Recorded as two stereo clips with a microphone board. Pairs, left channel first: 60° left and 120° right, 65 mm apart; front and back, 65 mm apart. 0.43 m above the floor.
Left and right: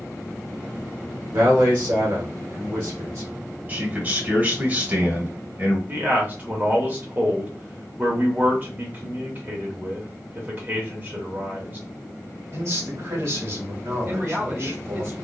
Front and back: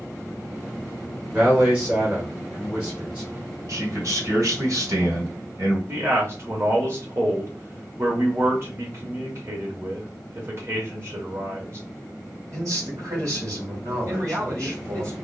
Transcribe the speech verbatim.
Valet sat up and whispered something. She could scarcely stand, and he asked when all was told where we were to be communicated with if occasion should arise. Hence the criticism of knowledge. In reality, it's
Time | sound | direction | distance
1.3 | a man speaking | 110° right | 1.3 m
3.7 | a man speaking | 175° right | 1.8 m
5.9 | a man speaking | 160° right | 1.6 m
12.5 | a man speaking | 150° right | 2.5 m
14.0 | a man speaking | 155° right | 1.9 m